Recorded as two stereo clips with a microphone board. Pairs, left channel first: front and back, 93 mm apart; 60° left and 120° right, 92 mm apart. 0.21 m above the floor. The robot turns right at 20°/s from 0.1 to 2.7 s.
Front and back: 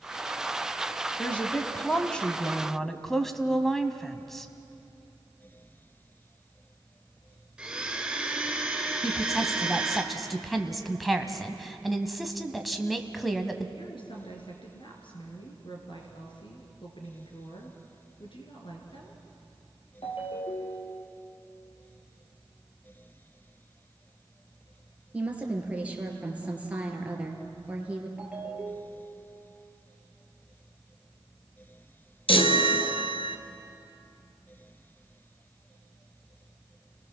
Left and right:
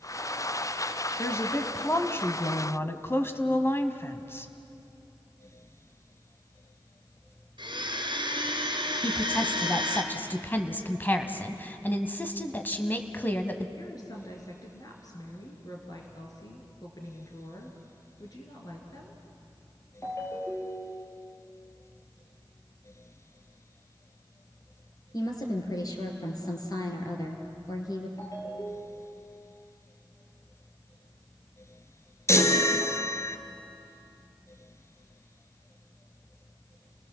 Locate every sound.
1.2 s a woman speaking: 50° left, 1.2 m; by 4.5 s 80° left, 1.2 m
7.6 s a blender: 100° right, 2.5 m
9.0 s a woman speaking: 90° left, 1.0 m
13.8 s a woman speaking: 15° left, 3 m
20.0 s a ringtone: straight ahead, 3.5 m
25.1 s a woman speaking: 105° left, 3.5 m
28.2 s a ringtone: 105° left, 3.5 m
32.3 s a chime: 5° left, 1.3 m